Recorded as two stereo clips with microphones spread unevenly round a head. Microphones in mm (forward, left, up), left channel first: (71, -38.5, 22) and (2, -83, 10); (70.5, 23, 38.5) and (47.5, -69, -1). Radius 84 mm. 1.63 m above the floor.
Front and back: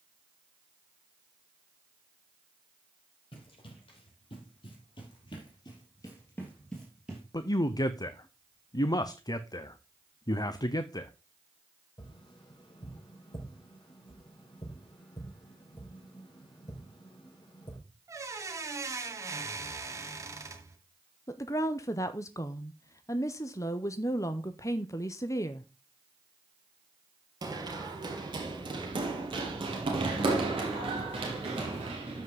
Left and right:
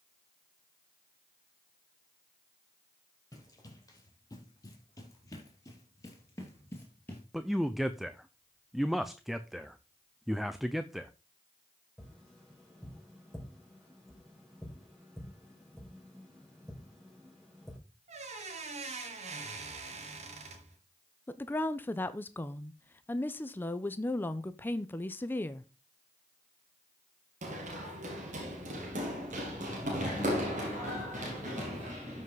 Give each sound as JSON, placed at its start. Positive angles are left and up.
{"t": 3.3, "sound": "running footsteps", "azimuth_deg": 30, "distance_m": 5.0}
{"t": 7.3, "sound": "a man speaking", "azimuth_deg": -15, "distance_m": 0.6}
{"t": 12.0, "sound": "tapping", "azimuth_deg": -5, "distance_m": 4.5}
{"t": 18.1, "sound": "a squeak", "azimuth_deg": -100, "distance_m": 2.0}
{"t": 21.3, "sound": "a woman speaking", "azimuth_deg": 60, "distance_m": 0.5}
{"t": 27.4, "sound": "running footsteps", "azimuth_deg": -115, "distance_m": 2.5}